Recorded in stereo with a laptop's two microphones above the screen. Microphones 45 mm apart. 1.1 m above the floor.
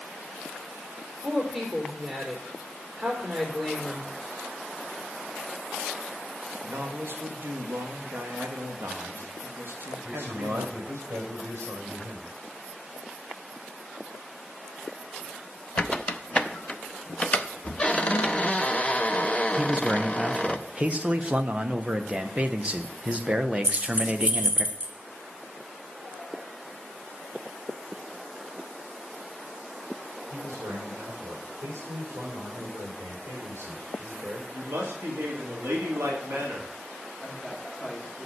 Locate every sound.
1.2 s a woman speaking: 10° right (ahead or behind), 4.5 m
6.6 s a man speaking: 55° right (ahead or behind), 1.6 m
10.0 s a man speaking: 65° right (ahead or behind), 4.5 m
15.8 s a squeak: 30° left (ahead or behind), 0.6 m
19.6 s a man speaking: 30° right (ahead or behind), 0.6 m
23.6 s keys jangling: 35° right (ahead or behind), 0.9 m
30.3 s a man speaking: 85° right, 3 m
34.5 s a woman speaking: 65° right (ahead or behind), 2 m
37.2 s a woman speaking: 20° left (ahead or behind), 2.5 m